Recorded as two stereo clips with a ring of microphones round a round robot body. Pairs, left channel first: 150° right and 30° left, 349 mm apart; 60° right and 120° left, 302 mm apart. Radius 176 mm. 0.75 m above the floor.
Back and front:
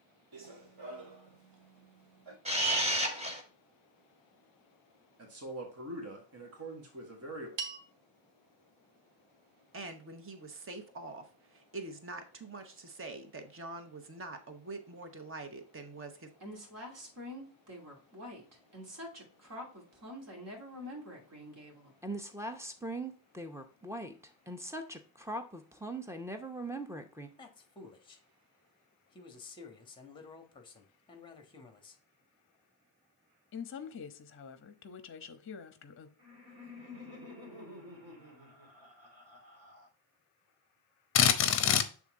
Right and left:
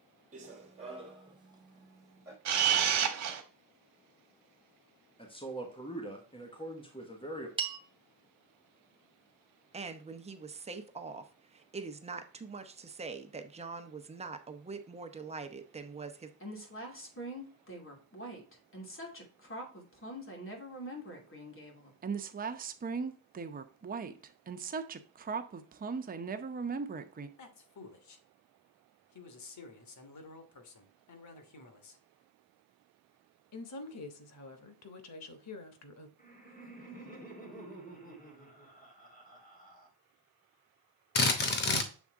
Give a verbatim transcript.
Listen, round up. At Sola Peruta, in accordance with a variable. And when he was safe off, it is not too much to say that John was not a whit more delighted than was his. And this last spring, they were white, and such a crop of plums I never remember at Green Gables. And this last spring, they were white, and such a crop of plums I never remember at Green. That's foolish. He was a serious and literal person, and rather humorless. In some cases, however, to which I shall hereafter of.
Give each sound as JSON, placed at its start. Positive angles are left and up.
{"t": 0.3, "sound": "running footsteps", "azimuth_deg": 55, "distance_m": 1.7}
{"t": 2.5, "sound": "a camera shutter", "azimuth_deg": 100, "distance_m": 1.4}
{"t": 5.2, "sound": "a man speaking", "azimuth_deg": 5, "distance_m": 1.4}
{"t": 7.6, "sound": "a bell", "azimuth_deg": 45, "distance_m": 1.4}
{"t": 9.7, "sound": "a woman speaking", "azimuth_deg": 60, "distance_m": 0.9}
{"t": 16.4, "sound": "a woman speaking", "azimuth_deg": -15, "distance_m": 2.5}
{"t": 22.0, "sound": "a woman speaking", "azimuth_deg": 105, "distance_m": 0.7}
{"t": 27.4, "sound": "a man speaking", "azimuth_deg": -75, "distance_m": 1.4}
{"t": 33.5, "sound": "a woman speaking", "azimuth_deg": -95, "distance_m": 0.9}
{"t": 36.2, "sound": "laughter", "azimuth_deg": 0, "distance_m": 3.0}
{"t": 41.1, "sound": "a drill", "azimuth_deg": -110, "distance_m": 0.8}